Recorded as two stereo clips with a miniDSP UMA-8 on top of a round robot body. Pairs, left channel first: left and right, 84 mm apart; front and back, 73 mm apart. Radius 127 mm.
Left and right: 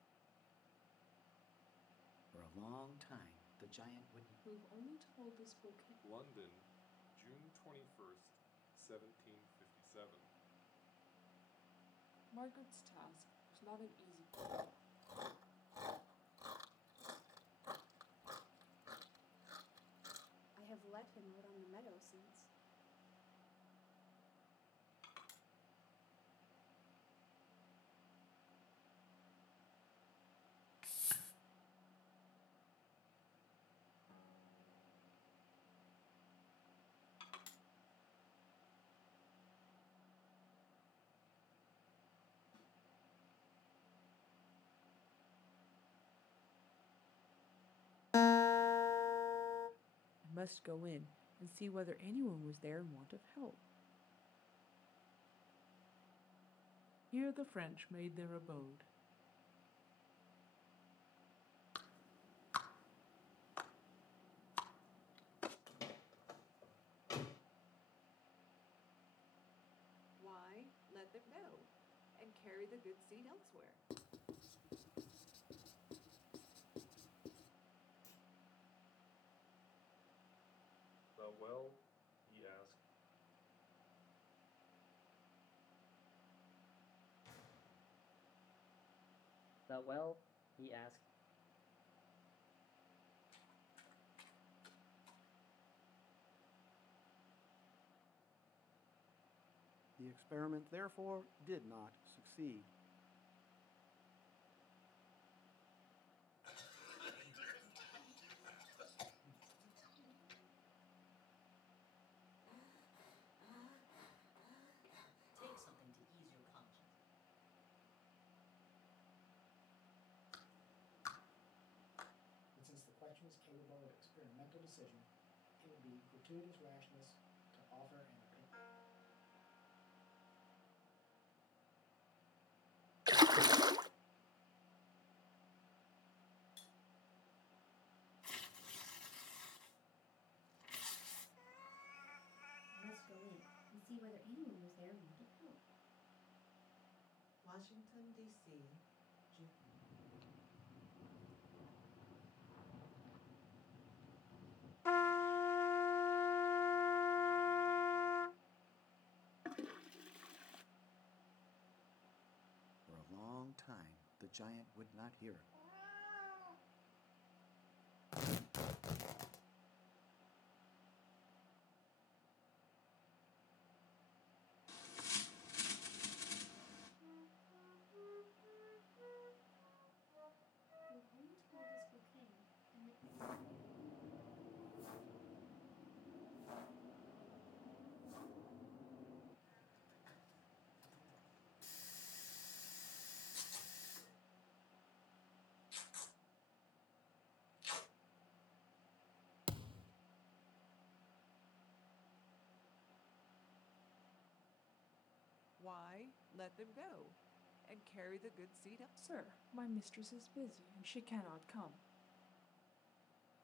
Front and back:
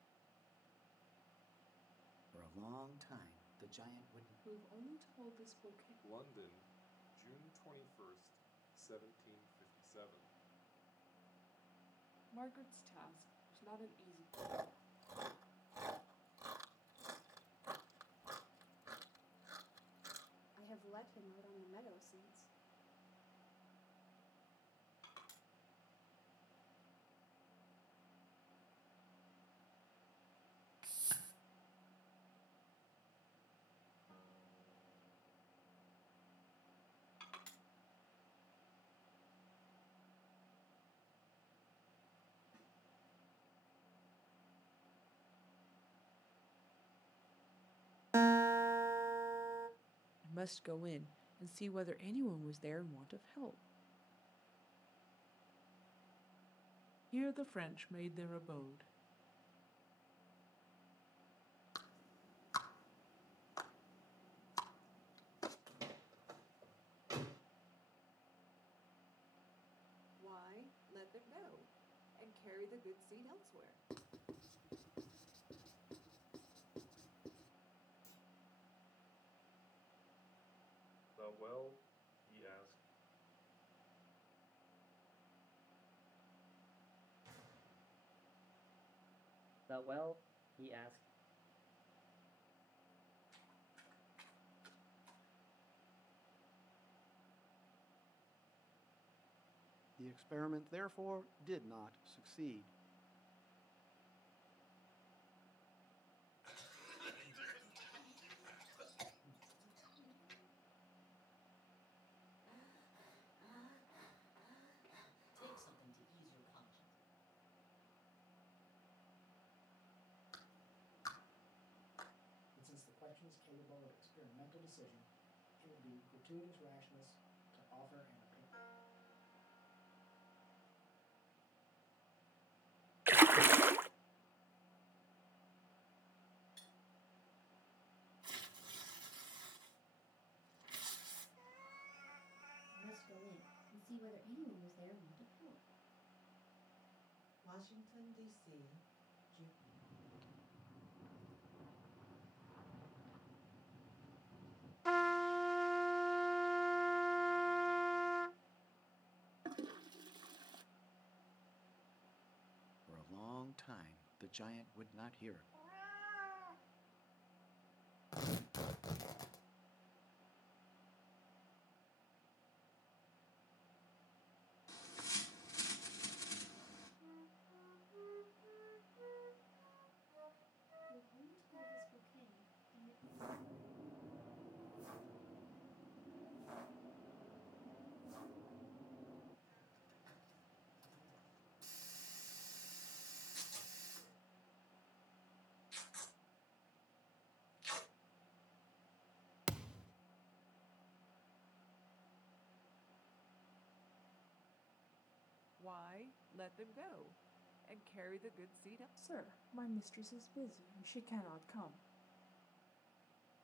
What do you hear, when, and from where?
2.3 s a man speaking: 135° left, 1.0 m; by 4.3 s 170° left, 2.5 m
4.4 s a woman speaking: 130° left, 4 m
6.0 s a man speaking: 30° left, 1.4 m
12.3 s a woman speaking: 70° left, 1.9 m
14.3 s chewing: 135° right, 2 m
20.6 s a woman speaking: 40° left, 2 m
25.0 s crushing: 45° left, 4.5 m
30.8 s a whoosh: 175° left, 1.6 m
34.1 s a guitar: 65° left, 9 m
37.2 s crushing: 75° left, 4 m
42.5 s a snare drum: 110° left, 6.5 m
48.1 s a guitar: 135° left, 1.0 m
50.2 s a woman speaking: 80° right, 0.7 m
57.1 s a woman speaking: 65° right, 1.1 m
61.8 s a clap: 20° left, 1.4 m
65.7 s a door slam: 140° left, 2 m
70.2 s a woman speaking: 165° right, 2.5 m
73.9 s writing: 80° left, 0.8 m
78.0 s a clunk: 40° left, 3 m
81.2 s a man speaking: 70° left, 3.5 m
87.2 s an explosion: 140° left, 2.5 m
89.7 s a man speaking: 125° left, 1.0 m
93.3 s footsteps: 90° left, 2 m; by 95.3 s 110° left, 4.5 m
100.0 s a man speaking: 110° right, 0.7 m
106.4 s a cough: 90° left, 6 m
112.5 s breathing: 75° left, 9 m
115.3 s a man speaking: 35° left, 5.5 m
120.3 s a clap: 40° left, 3 m
122.5 s a man speaking: 55° left, 9.5 m
128.5 s a piano: 40° left, 5.5 m
133.1 s a splash: 120° right, 0.6 m
136.6 s cutlery clinking: 80° left, 5 m
138.2 s tearing paper: 170° left, 3 m
141.4 s a cat meowing: 155° left, 2.5 m
142.7 s a woman speaking: 25° left, 7 m
147.4 s a woman speaking: 40° left, 9 m
149.6 s snoring: 90° left, 1.9 m
154.8 s a trumpet: 80° left, 0.6 m
159.4 s a toilet flushing: 165° right, 0.6 m
162.9 s a man speaking: 70° right, 0.7 m
165.5 s a cat meowing: 120° right, 0.5 m
168.1 s tearing paper: 40° left, 0.7 m
174.7 s a bird: 40° left, 3 m
177.0 s a flute: 140° right, 0.6 m
180.9 s a woman speaking: 50° left, 9 m
183.0 s footsteps: 145° left, 1.7 m; by 189.3 s 90° left, 6.5 m
189.4 s a hiss: 145° left, 4.5 m
193.3 s tearing paper: 80° left, 4.5 m
199.5 s a thud: 100° right, 0.7 m
205.6 s a woman speaking: 175° left, 0.8 m
209.0 s a woman speaking: straight ahead, 1.5 m